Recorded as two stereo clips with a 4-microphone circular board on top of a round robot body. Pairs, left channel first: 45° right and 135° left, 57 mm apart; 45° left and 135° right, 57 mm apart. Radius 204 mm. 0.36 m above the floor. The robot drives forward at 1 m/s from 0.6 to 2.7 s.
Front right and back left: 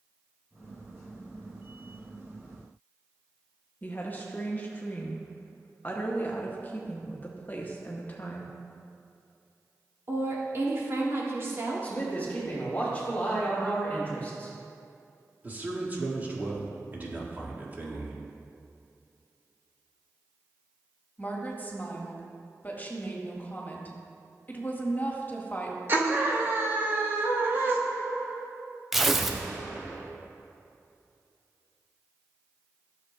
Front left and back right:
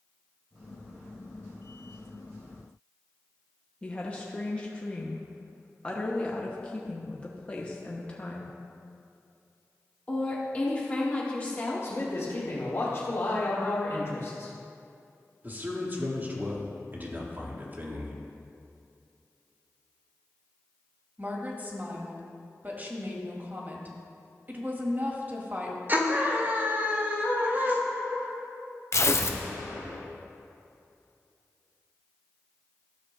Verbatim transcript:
He had a strange dream, utterly out of keeping with the place and the time. Or any friend like yourself? Smith is keeping a watchful eye on our interests. The servants rummaged well and did not find a thing. Margaret smiled, but she made no comment. It was enough to fight.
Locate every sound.
3.8 s a woman speaking: 10° right, 1.0 m
10.1 s a woman speaking: 105° left, 2 m
11.8 s a man speaking: 10° left, 2 m
15.4 s a man speaking: 175° right, 1.7 m
21.2 s a woman speaking: 95° right, 1.5 m
25.9 s a scream: 175° left, 1.8 m
28.9 s tearing paper: 50° left, 0.8 m